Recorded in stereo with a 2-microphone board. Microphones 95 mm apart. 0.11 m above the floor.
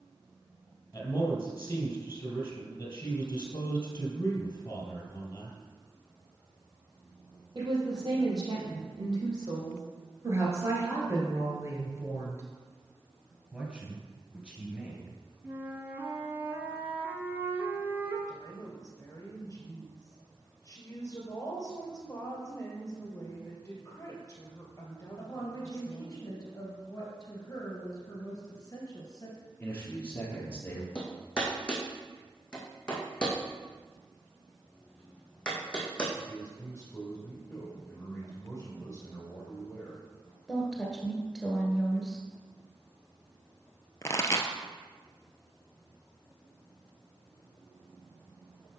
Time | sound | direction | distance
0.9 | a man speaking | 35° left (ahead or behind) | 2 m
7.5 | a woman speaking | 45° right (ahead or behind) | 3 m
10.2 | a woman speaking | 30° right (ahead or behind) | 2 m
13.5 | a man speaking | 10° right (ahead or behind) | 1.7 m
15.4 | a flute | 20° right (ahead or behind) | 1.1 m
18.3 | a woman speaking | 30° left (ahead or behind) | 2.5 m
25.2 | a woman speaking | 40° left (ahead or behind) | 2 m
29.6 | a man speaking | 25° left (ahead or behind) | 2.5 m
30.9 | hammering | 10° left (ahead or behind) | 2.0 m
36.2 | a man speaking | 25° left (ahead or behind) | 3 m
40.5 | a woman speaking | centre (ahead or behind) | 1.4 m
44.0 | a pop | 35° left (ahead or behind) | 0.7 m